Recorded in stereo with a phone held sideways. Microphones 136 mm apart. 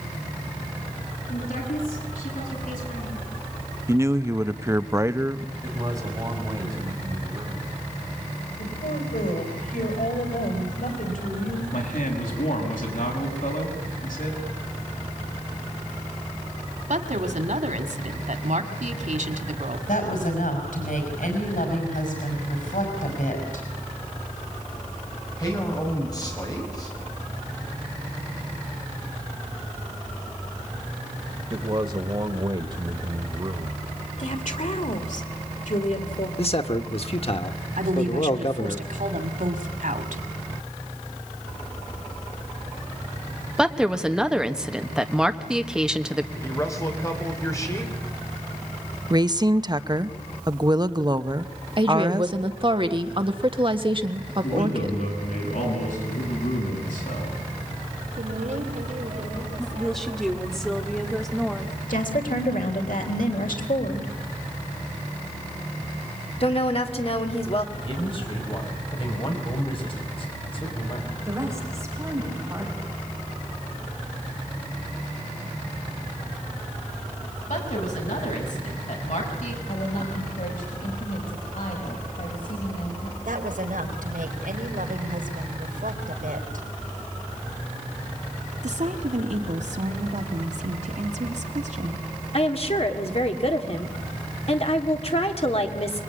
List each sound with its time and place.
1.3 s a woman speaking: 75° left (ahead or behind), 9 m
3.9 s a man speaking: 20° right (ahead or behind), 0.7 m
5.6 s a man speaking: 25° right (ahead or behind), 6.5 m
8.6 s a woman speaking: 80° left, 6 m
11.7 s a man speaking: 80° left, 6 m
16.9 s a woman speaking: 70° right (ahead or behind), 2.0 m
19.9 s a woman speaking: 80° left, 5.5 m
25.4 s a man speaking: 25° left (ahead or behind), 7 m
31.5 s a man speaking: 35° right (ahead or behind), 1.2 m
34.2 s a woman speaking: 65° left (ahead or behind), 2.5 m
36.4 s a man speaking: 45° left (ahead or behind), 1.4 m
37.8 s a woman speaking: 75° right (ahead or behind), 2 m
43.6 s a woman speaking: 5° right (ahead or behind), 1.3 m
46.4 s a man speaking: 25° left (ahead or behind), 4 m
49.1 s a woman speaking: 30° right (ahead or behind), 0.8 m
51.8 s a woman speaking: 40° right (ahead or behind), 1.5 m
54.4 s a man speaking: 75° left (ahead or behind), 9.5 m
58.2 s a woman speaking: 65° right (ahead or behind), 4.5 m
59.6 s a woman speaking: 5° left (ahead or behind), 1.9 m
61.9 s a woman speaking: 80° left, 3.5 m
66.4 s a woman speaking: 45° left (ahead or behind), 2 m
67.7 s a man speaking: 40° left (ahead or behind), 5.5 m
71.2 s a woman speaking: 20° right (ahead or behind), 6 m
77.5 s a woman speaking: 65° left (ahead or behind), 7.5 m
79.7 s a woman speaking: 75° left (ahead or behind), 5.5 m
83.2 s a woman speaking: 80° right, 4.5 m
88.6 s a woman speaking: 60° right (ahead or behind), 2.5 m
92.3 s a woman speaking: 45° left (ahead or behind), 2.5 m